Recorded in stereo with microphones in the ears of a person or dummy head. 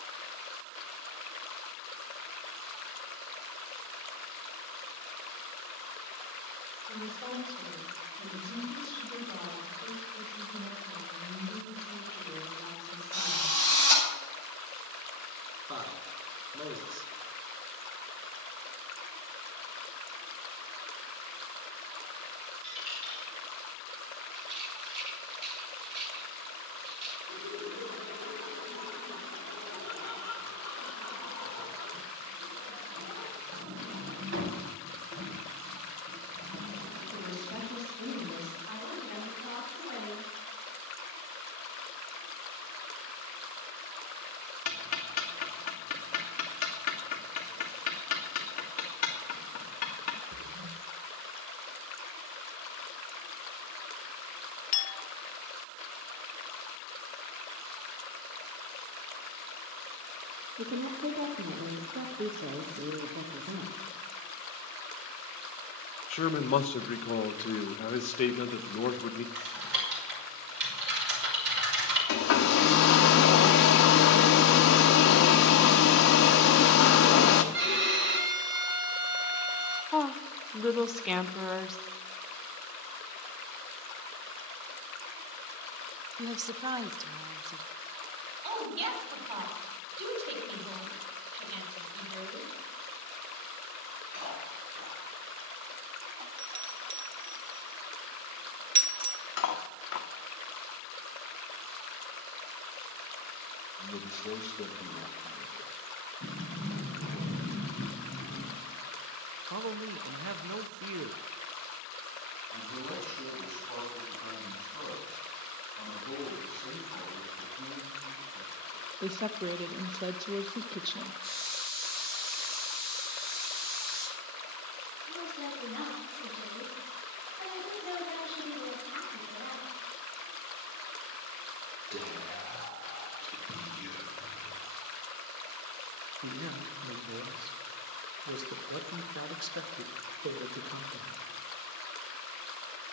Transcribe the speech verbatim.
Precisely, and the deepest regard which is connected in the individual lies inside. five. Moses. To respect his sweetness, I was then clocked away. We can say definitely what this is represents. Sherman must have recalled, too, how his statement that the North would need... Ah, little scamperers. You have surprised her, I answered. Oh, yes, Papa. Do take me home, she answered eagerly. And with a slow step he walked away. Follow me and have no fear. On her left shoulder sparkled the diamond stars. On the bow of the same colors were pools and spectacles. They separated and fled towards the kitchen. Most likely not, said Jade. But I don't know that I shall be the less happy for that. Dare to be you. The end, nevertheless, was that what he had expected failed to come to him.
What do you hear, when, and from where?
6.9 s a woman speaking: 25° right (ahead or behind), 4.5 m
13.1 s a drill: 85° right, 7.5 m
15.7 s a man speaking: 25° right (ahead or behind), 3 m
22.6 s a dropped coin: 60° right (ahead or behind), 8.5 m
24.4 s a rattle: 60° right (ahead or behind), 4 m
27.3 s laughter: 90° right, 5 m
33.5 s a sliding door: 60° right (ahead or behind), 1.7 m
37.1 s a woman speaking: 70° right (ahead or behind), 6 m
38.7 s a woman speaking: 55° right (ahead or behind), 6 m
44.6 s ticking: 45° left (ahead or behind), 1.9 m
50.3 s a splash: 75° right (ahead or behind), 0.5 m
54.7 s a clink: 45° left (ahead or behind), 0.5 m
60.6 s a woman speaking: 40° right (ahead or behind), 1.2 m
66.1 s a man speaking: 40° left (ahead or behind), 0.8 m
69.3 s typing on a keyboard: 65° right (ahead or behind), 5.5 m
72.1 s a hair dryer: 65° left (ahead or behind), 1.0 m
77.5 s a violin: 60° right (ahead or behind), 1.3 m
79.9 s a woman speaking: 5° right (ahead or behind), 0.6 m
86.2 s a woman speaking: 20° right (ahead or behind), 0.5 m
88.4 s a woman speaking: 35° right (ahead or behind), 3.5 m
94.1 s cutlery clinking: 30° right (ahead or behind), 7 m
96.2 s a doorbell: 25° right (ahead or behind), 0.8 m
99.4 s cutlery clinking: 70° left (ahead or behind), 1.1 m
103.8 s a man speaking: 15° left (ahead or behind), 2 m
106.2 s a sliding door: 70° right (ahead or behind), 8 m
109.5 s a man speaking: 85° right, 0.6 m
112.5 s a man speaking: 85° right, 6 m
119.0 s a woman speaking: 25° right (ahead or behind), 0.6 m
121.2 s a hiss: 70° right (ahead or behind), 6.5 m
125.1 s a woman speaking: 45° right (ahead or behind), 7.5 m
131.9 s whispering: 55° right (ahead or behind), 1.8 m
136.2 s a man speaking: 80° right, 1.5 m